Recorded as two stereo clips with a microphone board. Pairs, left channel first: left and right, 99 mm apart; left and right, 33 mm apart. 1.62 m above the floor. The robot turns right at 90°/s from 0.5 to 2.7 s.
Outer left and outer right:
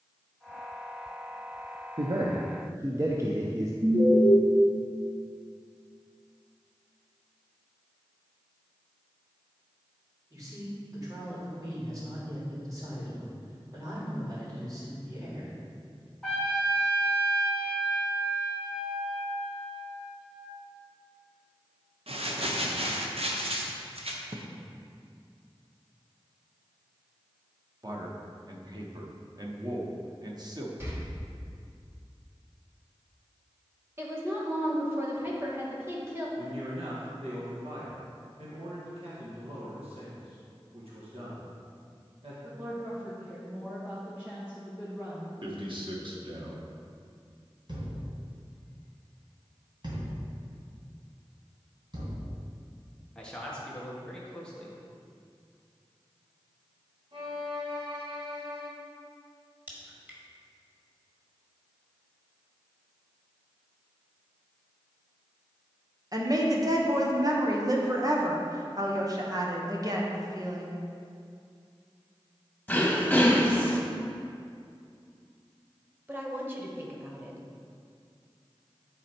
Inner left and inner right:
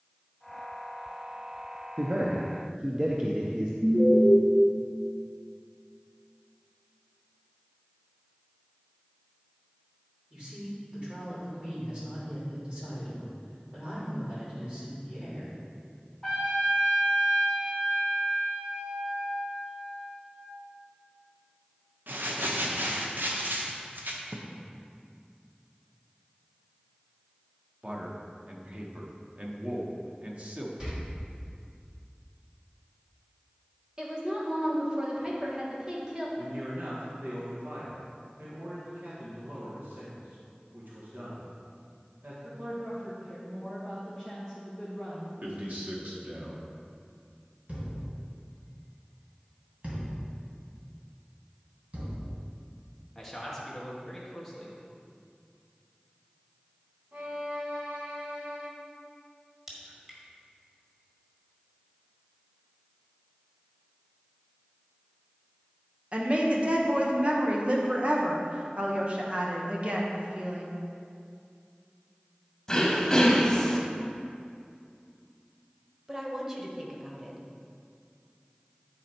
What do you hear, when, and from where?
2.0 s a man speaking: 105° right, 0.6 m; by 3.7 s 35° right, 0.6 m
3.8 s an alarm: 85° right, 2 m
10.3 s a woman speaking: 35° right (ahead or behind), 3 m
16.2 s a trumpet: 5° left (ahead or behind), 3 m
22.1 s crumpling: 75° right (ahead or behind), 0.9 m
27.8 s a man speaking: 45° right (ahead or behind), 1.0 m
30.8 s a door slam: 25° right (ahead or behind), 2.5 m
34.0 s a woman speaking: 25° right (ahead or behind), 1.6 m
36.4 s a man speaking: 75° right (ahead or behind), 1.6 m
42.4 s a woman speaking: 15° right (ahead or behind), 1.6 m
45.4 s a man speaking: 55° right (ahead or behind), 1.6 m
47.7 s a thud: 50° right (ahead or behind), 2.5 m
53.1 s a man speaking: 10° left (ahead or behind), 1.6 m
57.1 s a violin: 60° right (ahead or behind), 1.8 m
59.7 s a crack: 15° right (ahead or behind), 1.6 m
66.1 s a woman speaking: 35° right (ahead or behind), 1.2 m
72.7 s throat clearing: 15° left (ahead or behind), 1.0 m
76.1 s a woman speaking: 20° right (ahead or behind), 1.2 m